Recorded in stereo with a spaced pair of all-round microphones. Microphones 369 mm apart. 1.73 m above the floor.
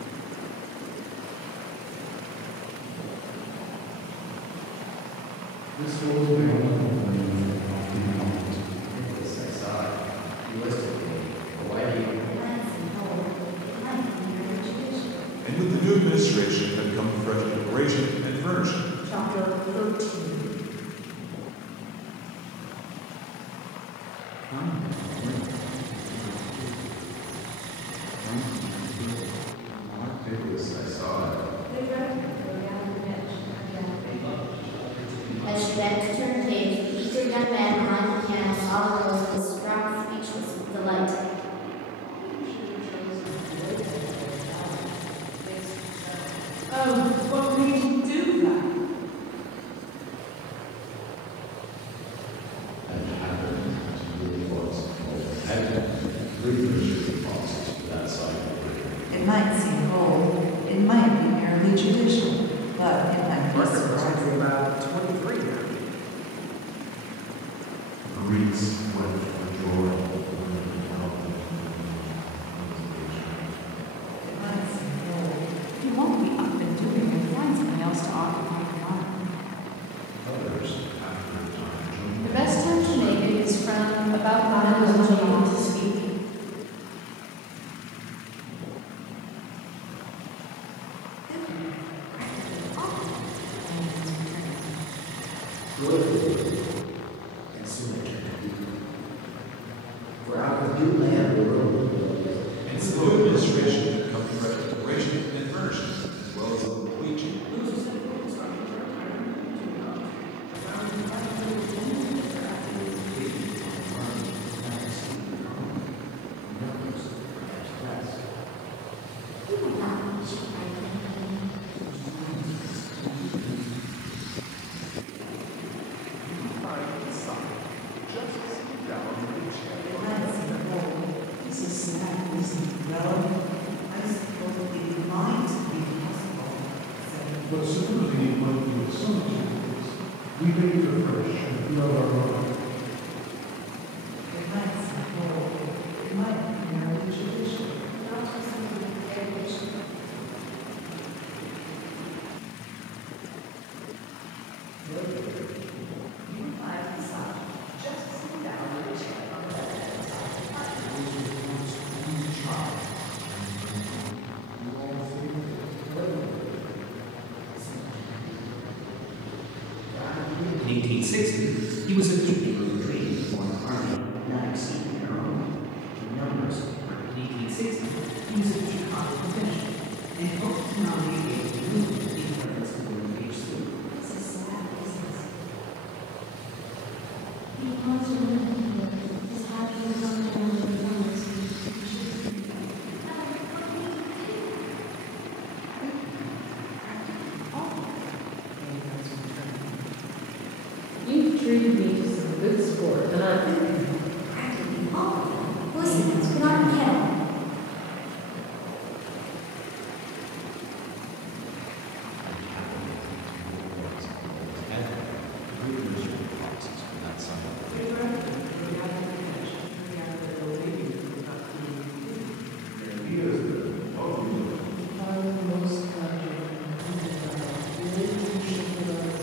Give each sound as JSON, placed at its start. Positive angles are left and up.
{"t": 5.8, "sound": "a man speaking", "side_deg": -70, "distance_m": 1.6}
{"t": 8.9, "sound": "a man speaking", "side_deg": -75, "distance_m": 1.6}
{"t": 12.2, "sound": "a woman speaking", "side_deg": -65, "distance_m": 0.9}
{"t": 15.4, "sound": "a man speaking", "side_deg": -10, "distance_m": 0.5}
{"t": 19.0, "sound": "a woman speaking", "side_deg": -5, "distance_m": 1.0}
{"t": 24.3, "sound": "a man speaking", "side_deg": 25, "distance_m": 0.5}
{"t": 30.2, "sound": "a man speaking", "side_deg": -80, "distance_m": 1.8}
{"t": 31.7, "sound": "a woman speaking", "side_deg": 5, "distance_m": 1.7}
{"t": 34.0, "sound": "a man speaking", "side_deg": -60, "distance_m": 1.1}
{"t": 35.5, "sound": "a woman speaking", "side_deg": 15, "distance_m": 1.2}
{"t": 42.0, "sound": "a woman speaking", "side_deg": -45, "distance_m": 1.9}
{"t": 46.7, "sound": "a woman speaking", "side_deg": -5, "distance_m": 1.1}
{"t": 52.9, "sound": "a man speaking", "side_deg": -50, "distance_m": 1.8}
{"t": 59.1, "sound": "a woman speaking", "side_deg": 75, "distance_m": 0.8}
{"t": 63.5, "sound": "a man speaking", "side_deg": -40, "distance_m": 0.6}
{"t": 68.0, "sound": "a man speaking", "side_deg": -85, "distance_m": 0.7}
{"t": 74.2, "sound": "a woman speaking", "side_deg": -60, "distance_m": 1.7}
{"t": 75.7, "sound": "a woman speaking", "side_deg": 75, "distance_m": 0.6}
{"t": 80.2, "sound": "a man speaking", "side_deg": -50, "distance_m": 1.1}
{"t": 82.2, "sound": "a woman speaking", "side_deg": -5, "distance_m": 0.7}
{"t": 84.5, "sound": "a woman speaking", "side_deg": 15, "distance_m": 0.9}
{"t": 91.3, "sound": "a woman speaking", "side_deg": 65, "distance_m": 0.6}
{"t": 95.8, "sound": "a man speaking", "side_deg": 50, "distance_m": 1.0}
{"t": 102.7, "sound": "a man speaking", "side_deg": -60, "distance_m": 0.9}
{"t": 107.5, "sound": "a man speaking", "side_deg": -55, "distance_m": 1.9}
{"t": 111.1, "sound": "a woman speaking", "side_deg": -35, "distance_m": 1.8}
{"t": 112.6, "sound": "a man speaking", "side_deg": -70, "distance_m": 1.8}
{"t": 119.5, "sound": "a woman speaking", "side_deg": -55, "distance_m": 0.7}
{"t": 121.8, "sound": "a man speaking", "side_deg": 15, "distance_m": 1.5}
{"t": 126.2, "sound": "a man speaking", "side_deg": 5, "distance_m": 0.5}
{"t": 129.8, "sound": "a woman speaking", "side_deg": -25, "distance_m": 1.0}
{"t": 131.4, "sound": "a woman speaking", "side_deg": 35, "distance_m": 1.2}
{"t": 132.8, "sound": "a man speaking", "side_deg": -70, "distance_m": 1.2}
{"t": 137.4, "sound": "a man speaking", "side_deg": -35, "distance_m": 0.7}
{"t": 144.3, "sound": "a woman speaking", "side_deg": -75, "distance_m": 1.8}
{"t": 148.0, "sound": "a woman speaking", "side_deg": 10, "distance_m": 1.6}
{"t": 154.8, "sound": "a man speaking", "side_deg": -35, "distance_m": 1.7}
{"t": 156.3, "sound": "a man speaking", "side_deg": -70, "distance_m": 1.9}
{"t": 160.8, "sound": "a man speaking", "side_deg": -50, "distance_m": 1.0}
{"t": 165.9, "sound": "a man speaking", "side_deg": -80, "distance_m": 1.3}
{"t": 170.6, "sound": "a man speaking", "side_deg": -70, "distance_m": 0.8}
{"t": 172.4, "sound": "a man speaking", "side_deg": 25, "distance_m": 1.3}
{"t": 177.1, "sound": "a man speaking", "side_deg": -30, "distance_m": 1.0}
{"t": 183.9, "sound": "a woman speaking", "side_deg": -15, "distance_m": 0.6}
{"t": 187.6, "sound": "a woman speaking", "side_deg": 40, "distance_m": 1.0}
{"t": 193.0, "sound": "a woman speaking", "side_deg": 45, "distance_m": 0.8}
{"t": 195.8, "sound": "a woman speaking", "side_deg": -5, "distance_m": 0.6}
{"t": 201.1, "sound": "a woman speaking", "side_deg": -5, "distance_m": 0.5}
{"t": 203.4, "sound": "a woman speaking", "side_deg": -55, "distance_m": 1.4}
{"t": 205.7, "sound": "a woman speaking", "side_deg": 10, "distance_m": 0.9}
{"t": 212.2, "sound": "a man speaking", "side_deg": -55, "distance_m": 0.5}
{"t": 217.7, "sound": "a woman speaking", "side_deg": 55, "distance_m": 0.7}
{"t": 222.8, "sound": "a man speaking", "side_deg": -60, "distance_m": 1.3}
{"t": 224.7, "sound": "a woman speaking", "side_deg": -5, "distance_m": 0.5}